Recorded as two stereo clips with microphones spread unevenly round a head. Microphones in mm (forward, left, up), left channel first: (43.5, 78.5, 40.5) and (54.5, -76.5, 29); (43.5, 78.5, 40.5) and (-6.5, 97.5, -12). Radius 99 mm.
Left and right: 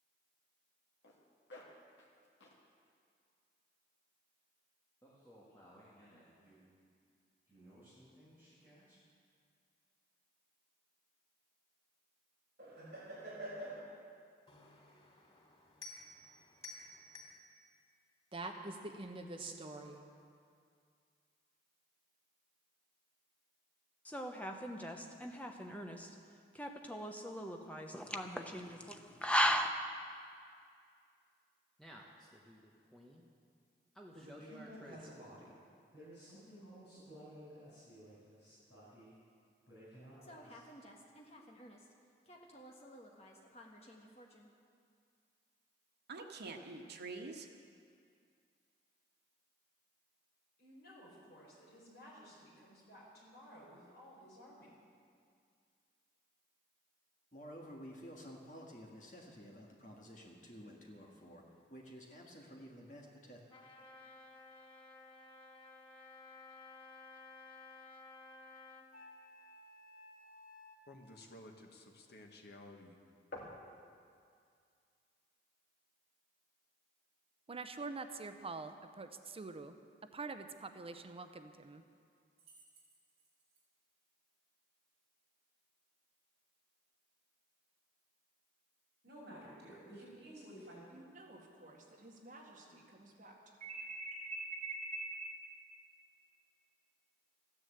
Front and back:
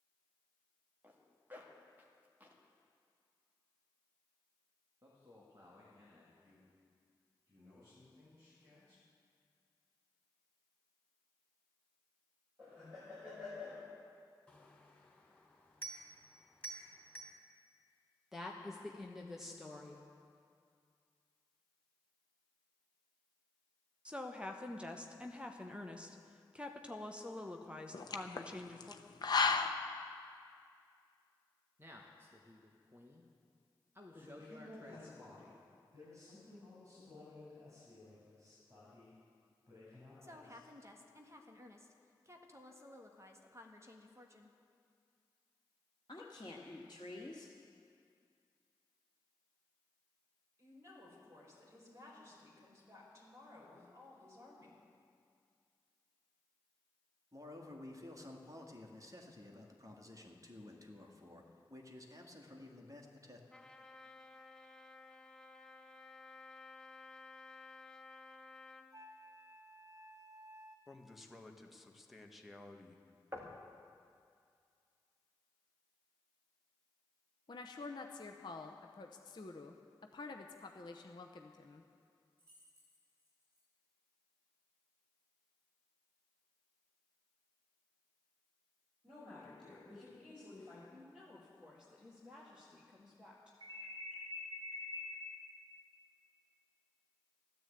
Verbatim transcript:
Upstore plowing and you you know some things she gets? That is the end of this story. So, half in jest and half in earnest, Capitola soliloquized upon her change of fortune. Now, said he to the queen, I will show you our treasure. There is something also blowing in the dust ceilings, thought he, but I cannot. So, half in jest and half in earnest, Capitola soliloquized upon her change of fortune. I can't eat trees. You know, of course, that His Majesty comes back tomorrow with all his army. Moreover, we feel some quality of necessity about the proposition two and two are four, which is absent from even the best attest. From this relative substantiality. When Ashur-natsir Pal approached Suru, a part of its population welcomed him. No matter, dear. We can easily find. You know, of course, that His Majesty comes back to.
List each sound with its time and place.
1.0 s a zipper: 110° left, 2 m
5.0 s a man speaking: 170° left, 2.0 m
6.4 s a man speaking: 165° right, 6.5 m
12.6 s laughter: 130° right, 6 m
14.5 s a bicycle bell: 40° left, 3 m
18.3 s a woman speaking: 145° right, 1.1 m
24.1 s a woman speaking: 175° left, 0.9 m
27.9 s a pop: 10° left, 0.9 m
31.8 s a man speaking: straight behind, 1.0 m
34.1 s a man speaking: 150° right, 3.5 m
35.9 s a man speaking: 130° left, 7 m
40.2 s a woman speaking: 155° left, 1.5 m
46.1 s a woman speaking: 75° right, 1.3 m
50.6 s a woman speaking: 135° left, 4.5 m
57.3 s a man speaking: 145° left, 1.7 m
63.5 s a trumpet: 40° left, 2.5 m
68.9 s a flute: 95° left, 1.4 m
70.9 s a man speaking: 95° left, 1.6 m
73.3 s knocking: 135° left, 1.8 m
77.5 s a woman speaking: 80° right, 0.7 m
82.4 s keys jangling: 145° right, 3.5 m
89.0 s a woman speaking: 120° right, 5.5 m
90.9 s a woman speaking: 130° right, 1.9 m
93.6 s an alarm: 145° right, 1.9 m